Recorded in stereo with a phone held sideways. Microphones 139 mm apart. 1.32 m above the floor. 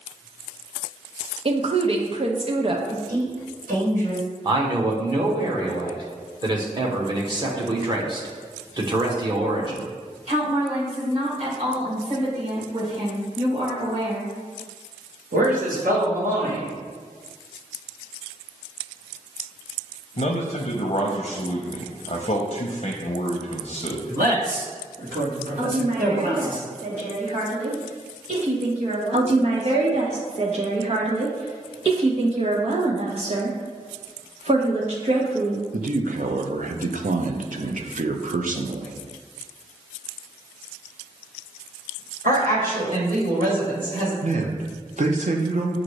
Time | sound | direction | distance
1.4 | a woman speaking | 45° right (ahead or behind) | 0.5 m
2.9 | a woman speaking | 85° right | 2 m
4.5 | a man speaking | 35° right (ahead or behind) | 0.8 m
10.3 | a woman speaking | 50° right (ahead or behind) | 1.9 m
15.3 | a man speaking | 80° right | 1.4 m
20.2 | a man speaking | 55° left (ahead or behind) | 0.6 m
24.1 | a man speaking | 85° right | 1.6 m
25.6 | a woman speaking | 55° right (ahead or behind) | 1.2 m
29.1 | a woman speaking | 50° right (ahead or behind) | 0.9 m
35.7 | a man speaking | 70° right (ahead or behind) | 0.5 m
42.2 | a woman speaking | 85° right | 1.8 m
44.2 | a man speaking | 60° right (ahead or behind) | 0.7 m